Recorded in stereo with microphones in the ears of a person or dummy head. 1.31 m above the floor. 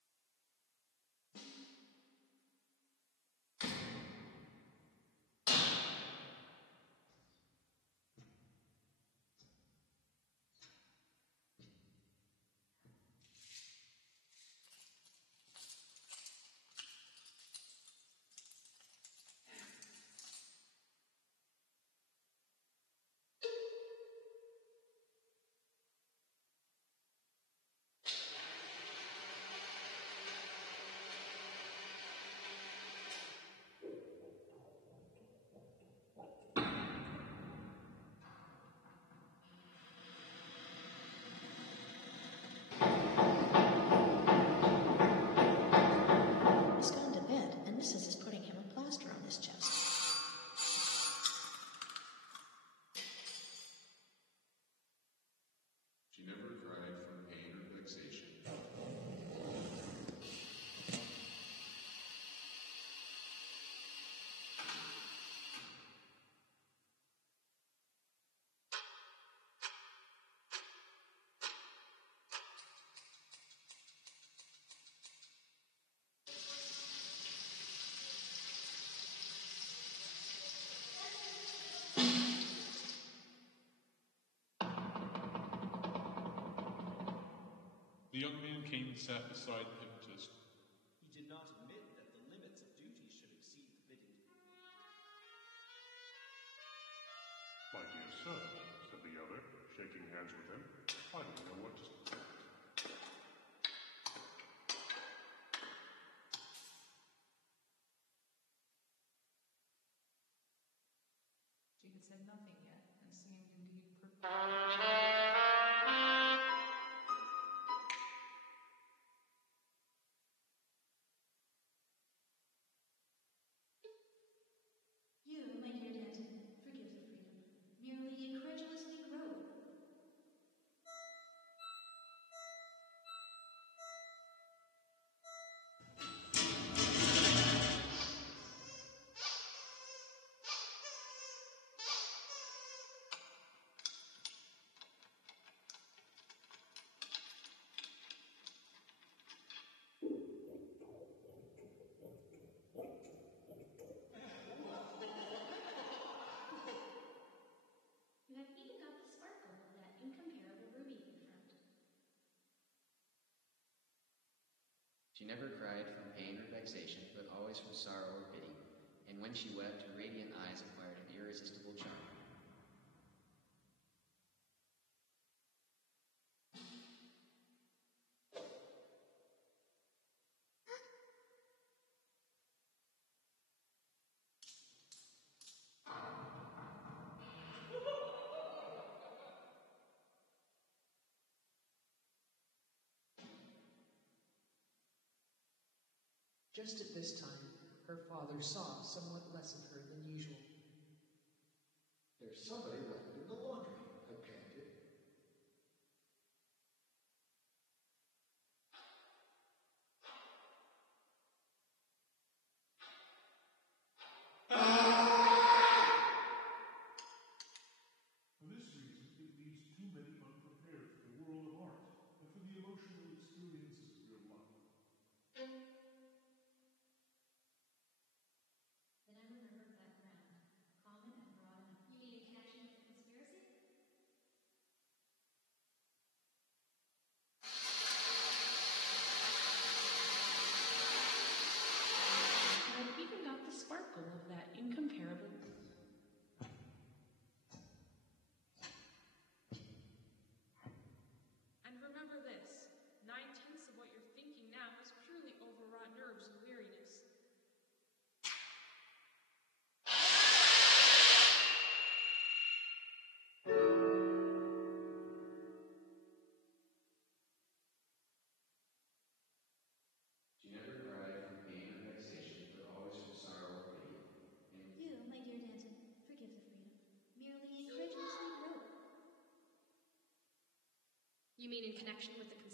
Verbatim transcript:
She never cried from pain or vexation. The young man came and sat beside the hypnotist. He did not admit that the limits of duty should exceed the bidding. My dear sir, said the other, shaking hands with him, I don't know what to say. She had said nothing yet, and seemed indeed perfect. She never cried from pain or vexation, but always from sorrow or pity, and when she wept, her radiant eyes acquired an irresistible charm. Just at this time, her father saw somewhat less of her than usual. There's somebody left in the laundry, I panted. For this reason, it leaves too many unprepared for the world of art and for the emotional experiences of your life. Of that incomparable. And remember this, nine-tenths of what you're thinking now is purely overwrought nerves and weariness. She never cried from pain or vexation, but always from sorrow or pity. You, my dear Danton, forgive the freedom. Merely incredulously wrote. You mean in connection with the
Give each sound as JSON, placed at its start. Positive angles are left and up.
{"t": 1.4, "sound": "a snare drum", "side_deg": 55, "distance_m": 1.0}
{"t": 3.6, "sound": "a door slam", "side_deg": 70, "distance_m": 2.5}
{"t": 5.5, "sound": "breaking glass", "side_deg": 60, "distance_m": 3.5}
{"t": 7.1, "sound": "a whoosh", "side_deg": 60, "distance_m": 1.4}
{"t": 13.2, "sound": "chewing", "side_deg": 50, "distance_m": 1.5}
{"t": 14.6, "sound": "keys jangling", "side_deg": 30, "distance_m": 0.7}
{"t": 19.4, "sound": "whispering", "side_deg": 30, "distance_m": 2.0}
{"t": 23.4, "sound": "a cowbell", "side_deg": 45, "distance_m": 1.7}
{"t": 28.1, "sound": "a blender", "side_deg": 25, "distance_m": 1.5}
{"t": 33.6, "sound": "scissors", "side_deg": -20, "distance_m": 1.2}
{"t": 36.6, "sound": "an explosion", "side_deg": -20, "distance_m": 0.8}
{"t": 38.2, "sound": "a cupboard door", "side_deg": 45, "distance_m": 1.8}
{"t": 42.7, "sound": "hammering", "side_deg": 65, "distance_m": 0.9}
{"t": 46.8, "sound": "a woman speaking", "side_deg": 60, "distance_m": 0.8}
{"t": 49.6, "sound": "a doorbell", "side_deg": 25, "distance_m": 0.6}
{"t": 51.2, "sound": "chewing", "side_deg": 35, "distance_m": 0.7}
{"t": 52.9, "sound": "cutlery clinking", "side_deg": 60, "distance_m": 1.0}
{"t": 56.1, "sound": "a man speaking", "side_deg": 70, "distance_m": 1.7}
{"t": 58.5, "sound": "a zipper", "side_deg": -50, "distance_m": 0.6}
{"t": 60.2, "sound": "a hiss", "side_deg": 70, "distance_m": 1.9}
{"t": 64.6, "sound": "a cupboard door", "side_deg": 40, "distance_m": 1.4}
{"t": 68.7, "sound": "ticking", "side_deg": -70, "distance_m": 0.5}
{"t": 72.6, "sound": "scissors", "side_deg": -20, "distance_m": 0.7}
{"t": 76.3, "sound": "frying", "side_deg": 60, "distance_m": 1.1}
{"t": 82.0, "sound": "a snare drum", "side_deg": -5, "distance_m": 0.8}
{"t": 84.6, "sound": "knocking", "side_deg": -25, "distance_m": 0.7}
{"t": 88.1, "sound": "a man speaking", "side_deg": 35, "distance_m": 0.6}
{"t": 91.0, "sound": "a man speaking", "side_deg": 25, "distance_m": 1.2}
{"t": 94.3, "sound": "a trumpet", "side_deg": 75, "distance_m": 1.6}
{"t": 97.7, "sound": "a man speaking", "side_deg": 25, "distance_m": 0.8}
{"t": 100.9, "sound": "chopping", "side_deg": 35, "distance_m": 0.9}
{"t": 106.5, "sound": "a dropped coin", "side_deg": 15, "distance_m": 1.7}
{"t": 111.8, "sound": "a woman speaking", "side_deg": 55, "distance_m": 1.2}
{"t": 114.2, "sound": "a trumpet", "side_deg": -30, "distance_m": 0.7}
{"t": 116.5, "sound": "a piano", "side_deg": 70, "distance_m": 1.2}
{"t": 117.9, "sound": "a finger snap", "side_deg": 5, "distance_m": 0.7}
{"t": 123.8, "sound": "a cowbell", "side_deg": -30, "distance_m": 0.6}
{"t": 125.2, "sound": "a woman speaking", "side_deg": 85, "distance_m": 3.0}
{"t": 130.8, "sound": "a ringtone", "side_deg": 35, "distance_m": 2.5}
{"t": 135.8, "sound": "a rattle", "side_deg": 60, "distance_m": 0.7}
{"t": 137.9, "sound": "a squeak", "side_deg": 10, "distance_m": 1.5}
{"t": 143.1, "sound": "keys jangling", "side_deg": 65, "distance_m": 0.7}
{"t": 150.0, "sound": "scissors", "side_deg": 25, "distance_m": 0.8}
{"t": 154.1, "sound": "laughter", "side_deg": 45, "distance_m": 1.0}
{"t": 158.3, "sound": "a woman speaking", "side_deg": -5, "distance_m": 3.0}
{"t": 165.2, "sound": "a man speaking", "side_deg": -55, "distance_m": 0.7}
{"t": 171.8, "sound": "an explosion", "side_deg": 30, "distance_m": 1.1}
{"t": 176.5, "sound": "a snare drum", "side_deg": 55, "distance_m": 2.5}
{"t": 178.3, "sound": "a whoosh", "side_deg": -5, "distance_m": 1.3}
{"t": 180.7, "sound": "a gasp", "side_deg": 60, "distance_m": 0.5}
{"t": 184.4, "sound": "dripping", "side_deg": -5, "distance_m": 1.4}
{"t": 185.9, "sound": "a cupboard door", "side_deg": 55, "distance_m": 2.5}
{"t": 187.7, "sound": "laughter", "side_deg": 15, "distance_m": 3.5}
{"t": 193.2, "sound": "a snare drum", "side_deg": 90, "distance_m": 3.5}
{"t": 196.5, "sound": "a woman speaking", "side_deg": -25, "distance_m": 0.8}
{"t": 202.2, "sound": "a man speaking", "side_deg": 0, "distance_m": 3.0}
{"t": 208.7, "sound": "a zipper", "side_deg": 80, "distance_m": 4.0}
{"t": 214.5, "sound": "a scream", "side_deg": 65, "distance_m": 1.4}
{"t": 217.0, "sound": "crushing", "side_deg": 15, "distance_m": 0.6}
{"t": 218.4, "sound": "a man speaking", "side_deg": -15, "distance_m": 1.2}
{"t": 225.3, "sound": "a violin", "side_deg": 50, "distance_m": 0.7}
{"t": 229.1, "sound": "a woman speaking", "side_deg": 10, "distance_m": 2.5}
{"t": 231.9, "sound": "a woman speaking", "side_deg": 70, "distance_m": 2.5}
{"t": 237.4, "sound": "sawing", "side_deg": 40, "distance_m": 1.0}
{"t": 242.7, "sound": "a woman speaking", "side_deg": 0, "distance_m": 0.8}
{"t": 245.4, "sound": "a whoosh", "side_deg": 30, "distance_m": 0.6}
{"t": 251.6, "sound": "a woman speaking", "side_deg": 50, "distance_m": 0.6}
{"t": 258.2, "sound": "a crack", "side_deg": 80, "distance_m": 0.9}
{"t": 259.9, "sound": "a drill", "side_deg": 35, "distance_m": 1.4}
{"t": 261.4, "sound": "a phone ringing", "side_deg": 10, "distance_m": 2.5}
{"t": 263.4, "sound": "a piano", "side_deg": 65, "distance_m": 2.0}
{"t": 270.4, "sound": "a man speaking", "side_deg": 35, "distance_m": 3.5}
{"t": 274.8, "sound": "a woman speaking", "side_deg": 60, "distance_m": 1.0}
{"t": 277.6, "sound": "a child speaking", "side_deg": 75, "distance_m": 3.5}
{"t": 281.4, "sound": "a woman speaking", "side_deg": -45, "distance_m": 0.5}